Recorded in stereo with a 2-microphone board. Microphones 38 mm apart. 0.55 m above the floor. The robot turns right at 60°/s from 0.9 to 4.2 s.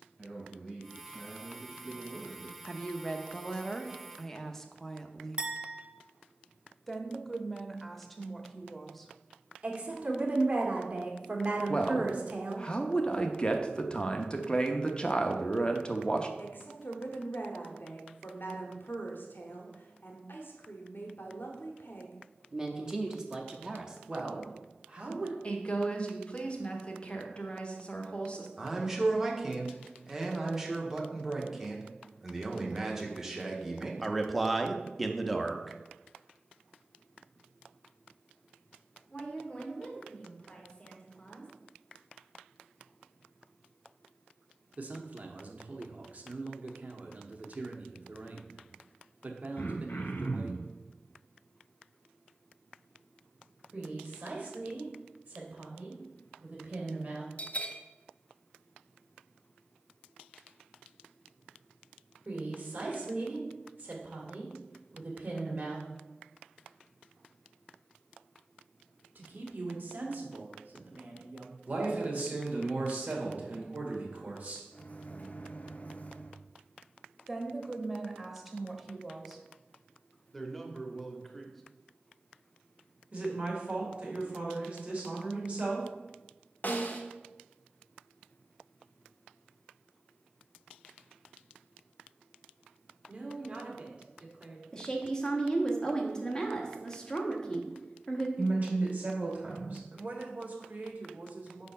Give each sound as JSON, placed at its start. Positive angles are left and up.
{"t": 0.2, "sound": "a man speaking", "azimuth_deg": -15, "distance_m": 3.5}
{"t": 2.6, "sound": "a woman speaking", "side_deg": 20, "distance_m": 0.7}
{"t": 5.4, "sound": "a clink", "side_deg": -25, "distance_m": 0.7}
{"t": 6.9, "sound": "a woman speaking", "side_deg": 5, "distance_m": 0.8}
{"t": 9.6, "sound": "a woman speaking", "side_deg": -40, "distance_m": 1.5}
{"t": 11.7, "sound": "a man speaking", "side_deg": 25, "distance_m": 0.7}
{"t": 16.4, "sound": "a woman speaking", "side_deg": 65, "distance_m": 1.3}
{"t": 22.5, "sound": "a woman speaking", "side_deg": -20, "distance_m": 0.8}
{"t": 24.1, "sound": "a man speaking", "side_deg": -30, "distance_m": 1.6}
{"t": 25.4, "sound": "a woman speaking", "side_deg": 30, "distance_m": 1.2}
{"t": 28.6, "sound": "a man speaking", "side_deg": -10, "distance_m": 1.3}
{"t": 34.0, "sound": "a man speaking", "side_deg": 0, "distance_m": 0.6}
{"t": 39.1, "sound": "a woman speaking", "side_deg": 25, "distance_m": 1.8}
{"t": 44.8, "sound": "a man speaking", "side_deg": -40, "distance_m": 1.0}
{"t": 49.6, "sound": "throat clearing", "side_deg": 55, "distance_m": 1.1}
{"t": 53.7, "sound": "a woman speaking", "side_deg": -45, "distance_m": 2.5}
{"t": 57.4, "sound": "a bell", "side_deg": 40, "distance_m": 0.6}
{"t": 62.2, "sound": "a woman speaking", "side_deg": -45, "distance_m": 2.5}
{"t": 69.2, "sound": "a man speaking", "side_deg": -55, "distance_m": 1.4}
{"t": 71.7, "sound": "a man speaking", "side_deg": -45, "distance_m": 1.9}
{"t": 74.7, "sound": "a microwave", "side_deg": 40, "distance_m": 0.6}
{"t": 77.3, "sound": "a woman speaking", "side_deg": -10, "distance_m": 1.0}
{"t": 80.3, "sound": "a man speaking", "side_deg": 5, "distance_m": 0.9}
{"t": 83.1, "sound": "a woman speaking", "side_deg": -35, "distance_m": 2.5}
{"t": 86.6, "sound": "a snare drum", "side_deg": 50, "distance_m": 1.1}
{"t": 93.1, "sound": "a woman speaking", "side_deg": -30, "distance_m": 1.5}
{"t": 94.7, "sound": "a woman speaking", "side_deg": 20, "distance_m": 1.1}
{"t": 98.4, "sound": "a woman speaking", "side_deg": -45, "distance_m": 2.5}
{"t": 99.9, "sound": "a woman speaking", "side_deg": -45, "distance_m": 1.5}